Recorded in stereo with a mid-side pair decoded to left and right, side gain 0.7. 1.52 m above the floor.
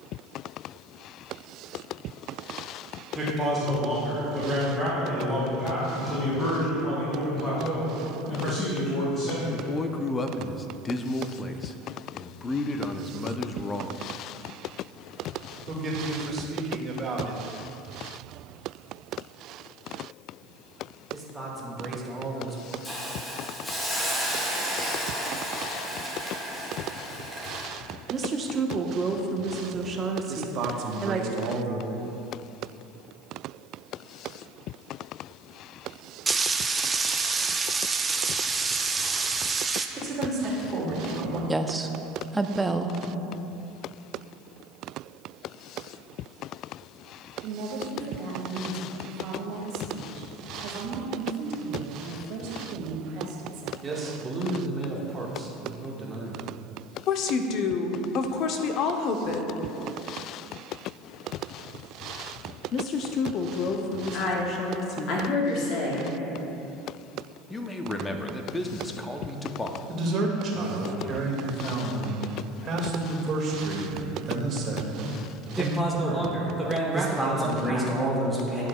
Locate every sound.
3.1 s a man speaking: 10° right, 2.5 m; by 9.4 s 45° left, 7 m
9.5 s a man speaking: 25° left, 0.6 m
15.7 s a man speaking: 25° right, 2 m
21.1 s a man speaking: 10° right, 2.0 m
22.8 s a hiss: 15° left, 1.8 m
28.1 s a woman speaking: 30° right, 1.1 m
30.3 s a man speaking: 60° right, 1.1 m
36.3 s frying: 15° right, 0.5 m
40.0 s a woman speaking: 30° right, 2.5 m
41.5 s a woman speaking: 10° right, 0.6 m
47.4 s a woman speaking: 65° right, 1.9 m
53.8 s a man speaking: 15° right, 1.7 m
57.1 s a woman speaking: 55° left, 0.8 m
62.7 s a woman speaking: 45° left, 0.5 m
64.1 s a woman speaking: 55° left, 1.5 m
67.5 s a man speaking: 20° left, 0.8 m
69.9 s a man speaking: 40° right, 2 m
75.6 s a man speaking: 5° left, 1.3 m
76.9 s a man speaking: 5° left, 2 m